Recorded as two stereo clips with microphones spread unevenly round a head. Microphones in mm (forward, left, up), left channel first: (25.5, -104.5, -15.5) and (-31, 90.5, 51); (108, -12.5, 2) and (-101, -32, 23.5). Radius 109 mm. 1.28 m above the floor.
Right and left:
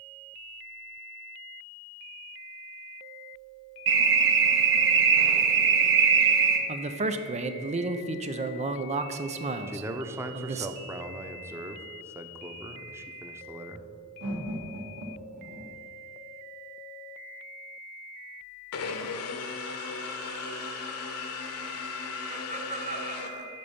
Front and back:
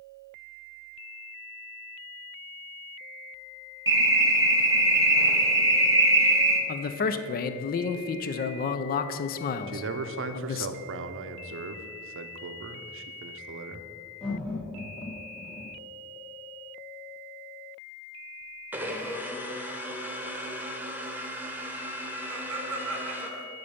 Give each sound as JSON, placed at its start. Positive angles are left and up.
{"t": 3.9, "sound": "an alarm", "azimuth_deg": 110, "distance_m": 1.0}
{"t": 6.7, "sound": "a man speaking", "azimuth_deg": 40, "distance_m": 0.5}
{"t": 9.7, "sound": "a man speaking", "azimuth_deg": -165, "distance_m": 0.6}
{"t": 14.2, "sound": "laughter", "azimuth_deg": 95, "distance_m": 2.5}
{"t": 18.7, "sound": "a blender", "azimuth_deg": -95, "distance_m": 0.8}
{"t": 22.3, "sound": "laughter", "azimuth_deg": 165, "distance_m": 1.3}